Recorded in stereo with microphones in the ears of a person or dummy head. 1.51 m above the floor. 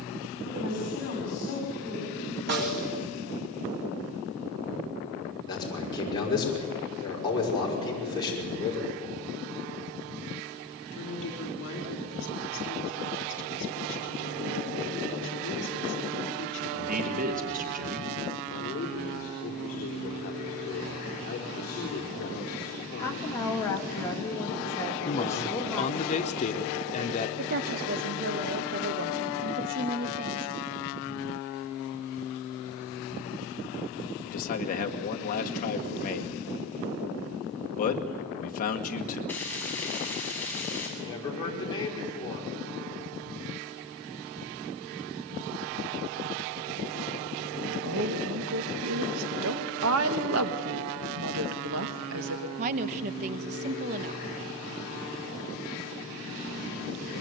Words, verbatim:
was still so clear. That's why I came down this way. There are always a lot of people fishing in the river here. Many different wildlife species have attracted tourists from around the world, and their reasons vary each year. Indeed it is, Mister Jimmy. Half an hour after everyone had said we were so happy. On the date stated, and that the duchess wasn't here when they put it on, and could see many things. Decided to have one last try at remaining. But we found you too. Never heard the name before. Oh, Uncle Beans, don't I love you, muttered Bluff, as if... My notion of things is simple enough.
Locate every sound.
0.4 s a woman speaking: 55° left (ahead or behind), 6 m
2.5 s a snare drum: 55° right (ahead or behind), 3 m
5.5 s a man speaking: 25° left (ahead or behind), 5.5 m
10.9 s a woman speaking: 65° left (ahead or behind), 3.5 m
16.7 s a man speaking: 40° right (ahead or behind), 2.5 m
18.5 s a man speaking: 50° left (ahead or behind), 3.5 m
23.0 s a woman speaking: 15° left (ahead or behind), 3 m
25.1 s a man speaking: 30° left (ahead or behind), 1.0 m
27.4 s a woman speaking: 55° right (ahead or behind), 1.0 m
34.2 s a man speaking: 50° left (ahead or behind), 2 m
39.3 s frying: 10° left (ahead or behind), 6.5 m
41.0 s a man speaking: 25° left (ahead or behind), 4.5 m
47.8 s a woman speaking: 80° right, 1.7 m
52.6 s a woman speaking: 45° right (ahead or behind), 1.1 m